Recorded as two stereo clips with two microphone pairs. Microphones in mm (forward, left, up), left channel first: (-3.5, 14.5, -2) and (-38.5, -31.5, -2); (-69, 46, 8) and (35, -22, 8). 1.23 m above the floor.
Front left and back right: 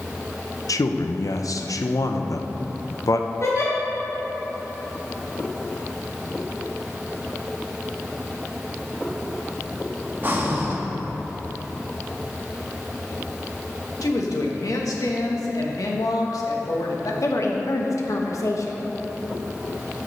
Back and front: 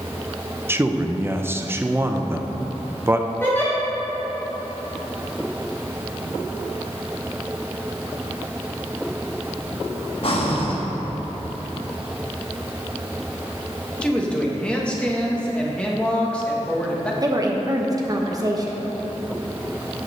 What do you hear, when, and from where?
0.7 s a man speaking: 40° left, 0.6 m
3.4 s a giggle: 75° left, 2.5 m
10.2 s breathing: 175° right, 1.2 m
14.0 s a woman speaking: 65° left, 1.2 m
17.2 s a woman speaking: 30° left, 1.0 m